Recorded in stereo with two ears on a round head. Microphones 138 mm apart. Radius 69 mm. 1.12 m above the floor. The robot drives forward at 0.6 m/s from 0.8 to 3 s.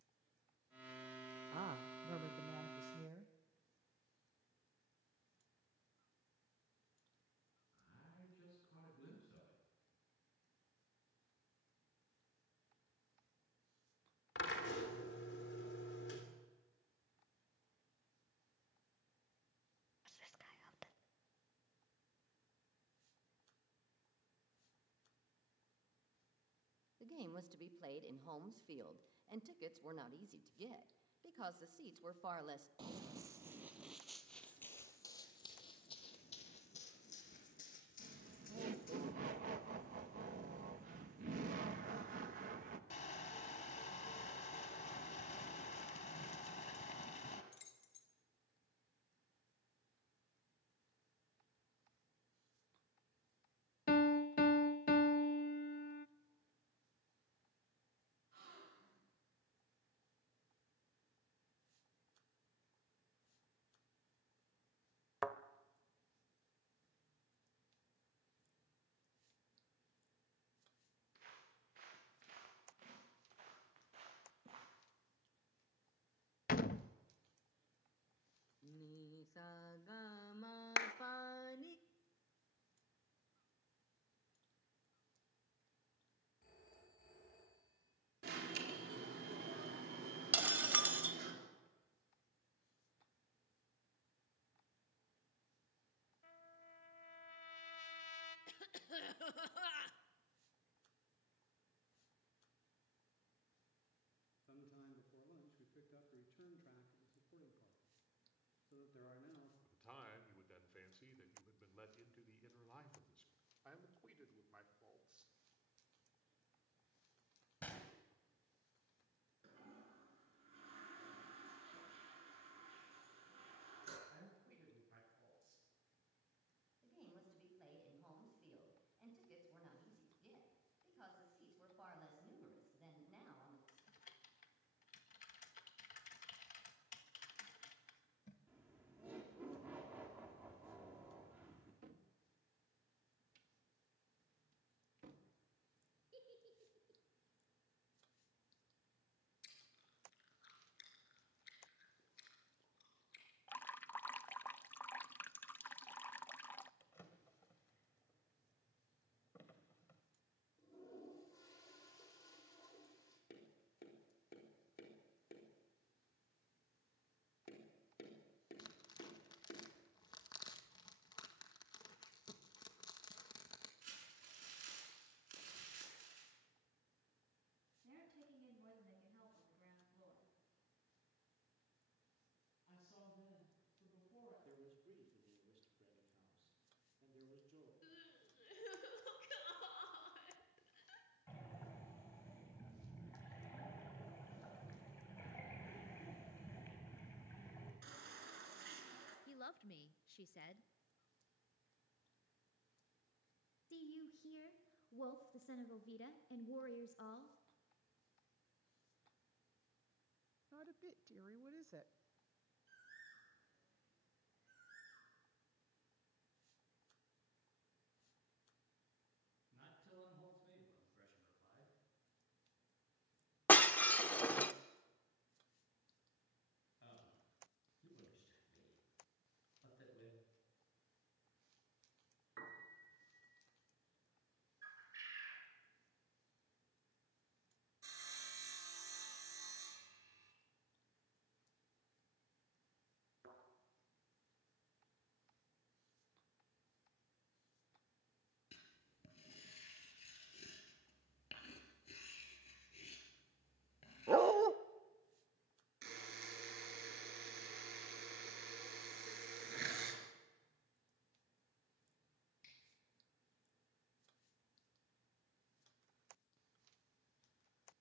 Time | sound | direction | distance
1.5 | a man speaking | 35° right (ahead or behind) | 0.6 m
7.7 | a man speaking | 90° left | 9.5 m
14.3 | a drill | 80° left | 3.5 m
20.1 | whispering | centre (ahead or behind) | 0.7 m
27.0 | a woman speaking | 25° right (ahead or behind) | 1.0 m
32.8 | running footsteps | 30° right (ahead or behind) | 1.6 m
38.0 | laughter | 55° right (ahead or behind) | 1.3 m
42.9 | crushing | 50° left (ahead or behind) | 2 m
47.5 | keys jangling | 80° left | 1.9 m
53.9 | a piano | 55° left (ahead or behind) | 0.5 m
58.3 | a gasp | 65° right (ahead or behind) | 9.5 m
65.2 | a thud | centre (ahead or behind) | 1.0 m
71.2 | footsteps | 60° right (ahead or behind) | 5 m
76.5 | a door slam | 60° left (ahead or behind) | 0.5 m
78.6 | singing | 20° left (ahead or behind) | 0.7 m
80.8 | a clap | 70° left (ahead or behind) | 0.8 m
86.4 | a phone ringing | 60° left (ahead or behind) | 7.5 m
88.2 | an alarm | 70° right (ahead or behind) | 4.5 m
90.3 | breaking glass | 10° right (ahead or behind) | 1.3 m
96.2 | a trumpet | 50° left (ahead or behind) | 1.4 m
98.5 | a cough | 55° left (ahead or behind) | 0.7 m
104.5 | a man speaking | 65° left (ahead or behind) | 2 m
109.7 | a man speaking | 5° left (ahead or behind) | 3 m
113.6 | a man speaking | 5° right (ahead or behind) | 3 m
117.6 | a gunshot | 10° left (ahead or behind) | 2.5 m
119.4 | a toilet flushing | 40° right (ahead or behind) | 5 m
124.1 | a man speaking | 70° right (ahead or behind) | 9 m
126.8 | a woman speaking | centre (ahead or behind) | 6 m
133.7 | typing on a keyboard | 55° left (ahead or behind) | 1.5 m
138.5 | laughter | 10° right (ahead or behind) | 3 m
141.8 | a cupboard door | 55° right (ahead or behind) | 1.8 m
146.1 | a giggle | 35° right (ahead or behind) | 4.5 m
149.4 | chewing | 70° left (ahead or behind) | 4.5 m
153.5 | dripping | 15° left (ahead or behind) | 0.5 m
156.8 | a drawer | 15° left (ahead or behind) | 2.0 m
160.6 | a toilet flushing | 25° left (ahead or behind) | 3.5 m
163.3 | tapping | 65° left (ahead or behind) | 4 m
168.6 | tearing paper | 30° left (ahead or behind) | 1.4 m
173.8 | crumpling | 60° right (ahead or behind) | 9 m
177.8 | a woman speaking | 70° right (ahead or behind) | 10 m
182.7 | a woman speaking | 40° left (ahead or behind) | 8.5 m
184.4 | a man speaking | 45° right (ahead or behind) | 3.5 m
187.8 | crying | 55° left (ahead or behind) | 3 m
191.3 | breathing | 15° left (ahead or behind) | 4.5 m
197.8 | a baby crying | 70° right (ahead or behind) | 4.5 m
199.3 | a woman speaking | 65° left (ahead or behind) | 0.6 m
203.7 | a woman speaking | 90° left | 1.0 m
210.5 | a woman speaking | 20° right (ahead or behind) | 0.6 m
212.7 | a bird | 70° right (ahead or behind) | 7.5 m
219.5 | a man speaking | 75° right (ahead or behind) | 8 m
223.5 | breaking glass | 10° left (ahead or behind) | 0.8 m
226.8 | a man speaking | 85° left | 10 m
232.4 | a piano | 65° right (ahead or behind) | 3 m
234.6 | a bird | 20° right (ahead or behind) | 5 m
237.8 | sawing | 20° right (ahead or behind) | 3.5 m
243.2 | a thud | 70° right (ahead or behind) | 8.5 m
248.5 | writing | 40° left (ahead or behind) | 4 m
254.1 | a dog barking | 20° right (ahead or behind) | 0.7 m
255.8 | a buzzer | 70° right (ahead or behind) | 6 m
262.4 | a finger snap | 60° left (ahead or behind) | 9.5 m